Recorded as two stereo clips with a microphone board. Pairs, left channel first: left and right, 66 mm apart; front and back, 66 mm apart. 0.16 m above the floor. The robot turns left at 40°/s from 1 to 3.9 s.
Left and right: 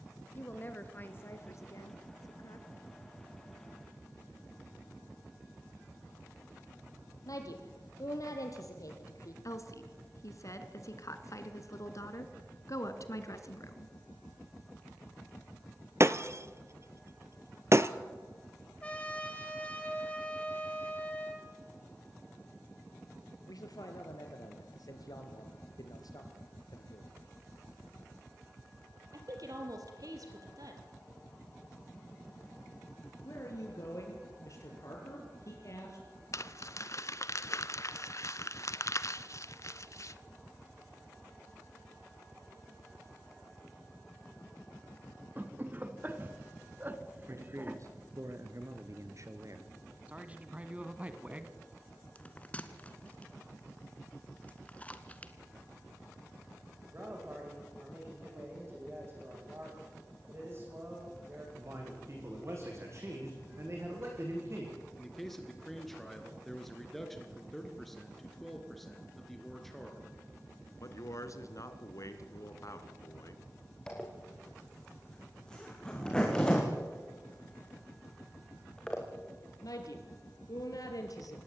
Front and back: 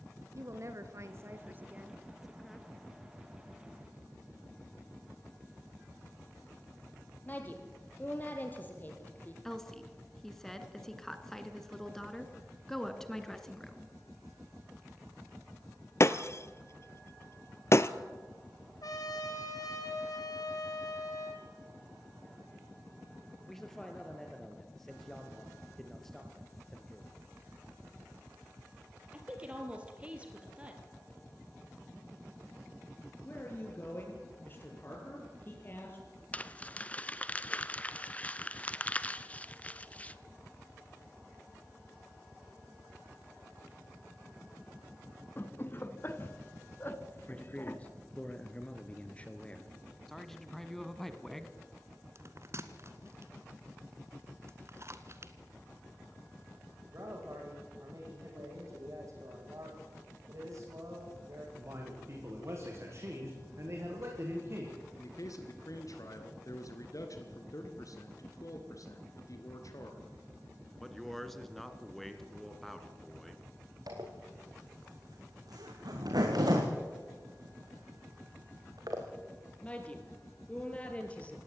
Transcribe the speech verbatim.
You will never find ciphers again to crack. My dear, we will not anticipate defeat. Elsie, he said as he caught sight of his little daughter, go up to my dressing room. We shall try another method, since Jan-Mark did not stop them, said Phil. I think it almost pays for the thud. Where are you going, Mister Parker? He asked. French greetings. Laura and her mother began to show wear. Sorry to deprive you of a pipe, Wag. Drama parties are making headway into the Axelrod Park. It is slow, very combined with the people in Wessex have changed, and they have elected a new king. In the case of the Crane trial, there was a reduction from thirty percent to twelve percent of the Orchard. But yours is not the way to go about it, boy. My dear, we will not anticipate.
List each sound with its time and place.
0.3 s a woman speaking: 145° left, 2 m; by 2.7 s 80° left, 2 m
7.2 s a woman speaking: 60° left, 4.5 m
9.4 s a woman speaking: 80° left, 2.5 m
16.0 s breaking glass: 45° right, 1.0 m
18.8 s a trumpet: 20° left, 3.5 m
23.5 s a man speaking: 85° left, 3.5 m
29.1 s a woman speaking: 110° right, 4.5 m
33.2 s a man speaking: 55° left, 4.5 m
36.3 s crumpling: 60° left, 0.7 m
45.4 s laughter: 40° right, 1.5 m
47.3 s a man speaking: 65° right, 2.5 m
50.1 s a man speaking: 75° right, 1.3 m
52.1 s a bell: 155° left, 1.6 m
56.9 s a man speaking: 140° right, 9.5 m
61.6 s a man speaking: 135° right, 9.5 m
65.0 s a man speaking: straight ahead, 3 m
70.8 s a man speaking: 85° left, 2.5 m
73.9 s a zipper: 170° left, 5 m
79.6 s a woman speaking: 70° left, 4 m